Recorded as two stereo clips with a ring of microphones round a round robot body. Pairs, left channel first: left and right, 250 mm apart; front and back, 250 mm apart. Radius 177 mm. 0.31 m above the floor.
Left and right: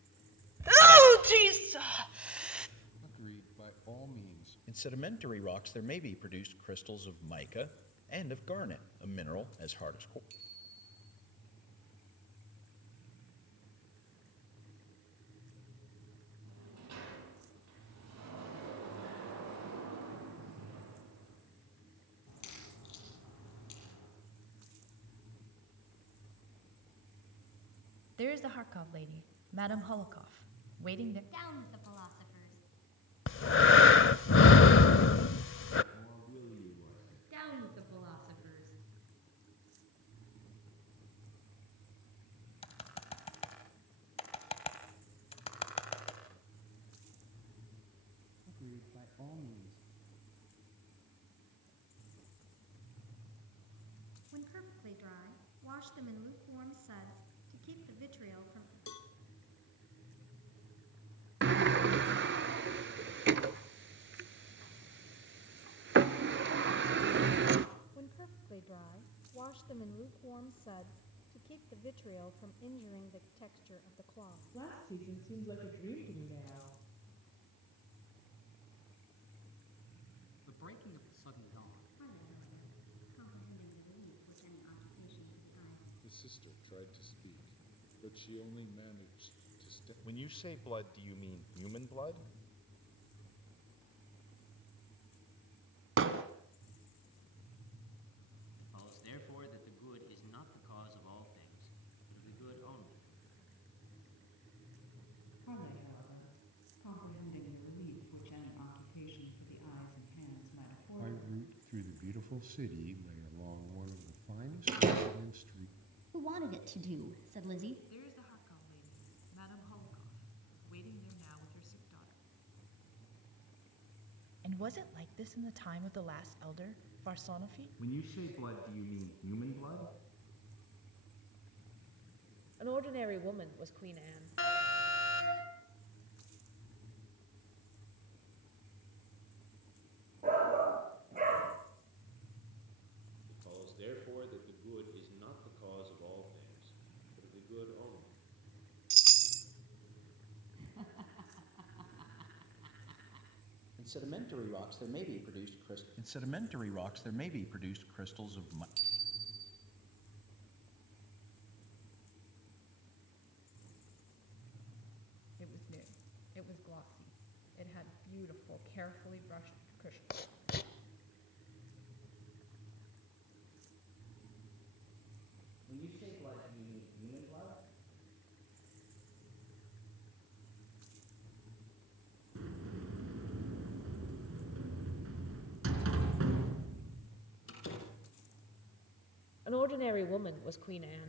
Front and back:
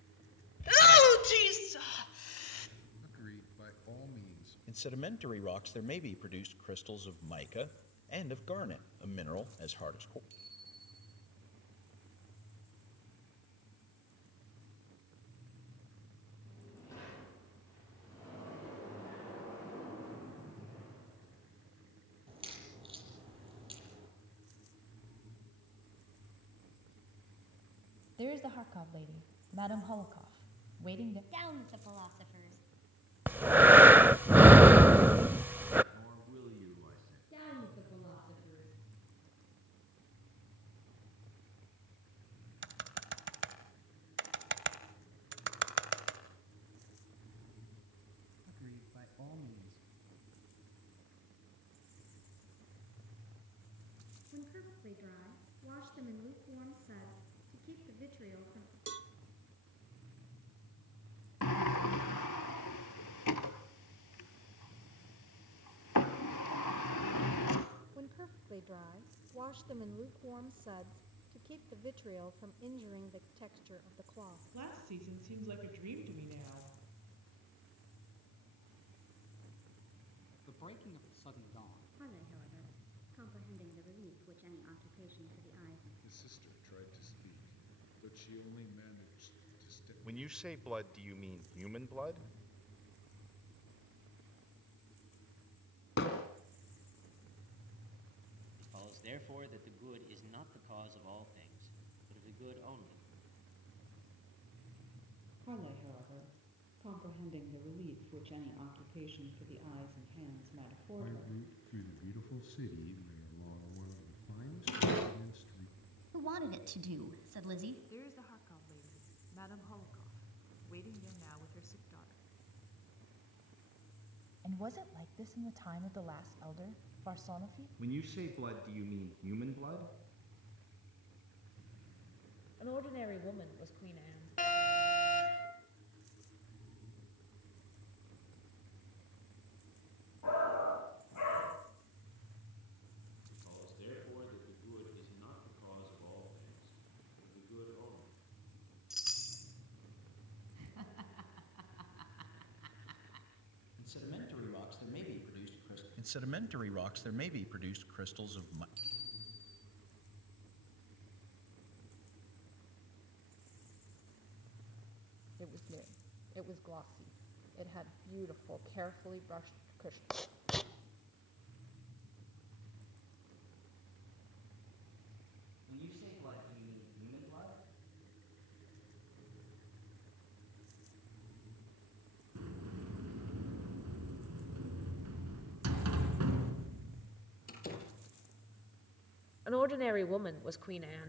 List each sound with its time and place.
0.6 s a shout: 20° right, 1.3 m; by 2.7 s 5° right, 2.5 m
3.0 s a man speaking: 30° left, 2.5 m
4.7 s a man speaking: 50° left, 1.1 m
10.3 s a bicycle bell: 125° right, 5.5 m
16.4 s a sliding door: 80° right, 8.5 m
22.3 s a crack: 110° left, 9 m
28.2 s a woman speaking: 110° right, 1.5 m
31.3 s a woman speaking: 120° left, 2.5 m
33.3 s breathing: 100° left, 0.5 m
35.9 s a man speaking: 155° left, 2.5 m
37.3 s a woman speaking: 75° right, 5 m
42.6 s typing on a keyboard: 155° left, 1.8 m
48.5 s a man speaking: 165° right, 1.7 m
54.3 s a woman speaking: 115° right, 4 m
58.9 s a cowbell: 135° left, 1.0 m
61.4 s a sliding door: 45° right, 1.1 m
68.0 s a woman speaking: 135° left, 0.9 m
74.5 s a woman speaking: 170° left, 6.5 m
80.5 s a man speaking: 65° left, 3.5 m
82.0 s a woman speaking: 100° left, 5 m
86.0 s a man speaking: 20° left, 4.5 m
90.0 s a man speaking: 100° left, 0.9 m
96.0 s hammering: 55° right, 2.5 m
98.6 s a man speaking: 125° left, 2.5 m
105.5 s a woman speaking: 115° left, 8.5 m
111.0 s a man speaking: 40° right, 2 m
114.7 s a door slam: 30° right, 7.5 m
116.1 s a woman speaking: 155° right, 2 m
117.9 s a woman speaking: 80° left, 4 m
124.4 s a woman speaking: 105° right, 1.2 m
127.8 s a man speaking: 135° left, 2.5 m
132.6 s a woman speaking: 50° right, 1.4 m
134.4 s an alarm: 55° left, 5 m
140.2 s a shout: 35° right, 6 m
143.3 s a man speaking: 50° right, 8 m
148.9 s a chime: 90° right, 1.2 m
150.6 s laughter: 165° right, 3.5 m
153.8 s a man speaking: 15° right, 8 m
156.0 s a man speaking: straight behind, 1.3 m
158.8 s a bicycle bell: 105° right, 7 m
165.4 s a woman speaking: 115° left, 1.2 m
170.1 s writing: 90° left, 1.0 m
175.7 s a man speaking: 175° right, 9 m
182.3 s a sliding door: 140° right, 4 m
187.5 s a door slam: 55° left, 7.5 m
189.5 s a woman speaking: 90° left, 1.1 m